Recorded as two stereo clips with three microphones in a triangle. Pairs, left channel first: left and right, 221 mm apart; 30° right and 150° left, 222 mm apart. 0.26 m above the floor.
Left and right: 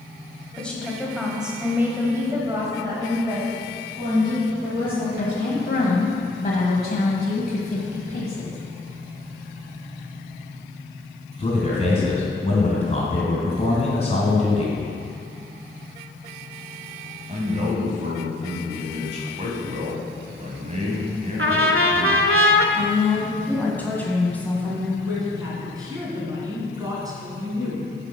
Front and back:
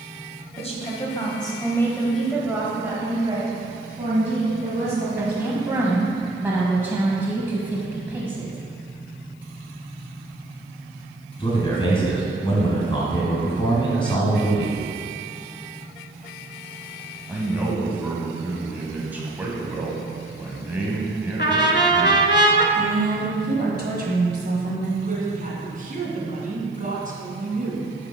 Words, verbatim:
But she kept her promise and made them eat the broth without any bread. For indeed there was no bread. I can't run, but I will challenge you to fifty paces. Look at their faces. One of them thought they were performing a solemn duty. I know the fertile village quite well. My name is... You are torturing yourself. I'm not really happy to hear the money God's given you.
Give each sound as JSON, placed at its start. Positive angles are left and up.
{"t": 0.6, "sound": "a woman speaking", "azimuth_deg": 10, "distance_m": 1.9}
{"t": 5.2, "sound": "a woman speaking", "azimuth_deg": 75, "distance_m": 1.3}
{"t": 11.4, "sound": "a man speaking", "azimuth_deg": 35, "distance_m": 3.0}
{"t": 17.3, "sound": "a man speaking", "azimuth_deg": -130, "distance_m": 1.6}
{"t": 21.4, "sound": "a trumpet", "azimuth_deg": -70, "distance_m": 0.8}
{"t": 22.7, "sound": "a woman speaking", "azimuth_deg": 170, "distance_m": 2.0}
{"t": 25.0, "sound": "a woman speaking", "azimuth_deg": -160, "distance_m": 2.5}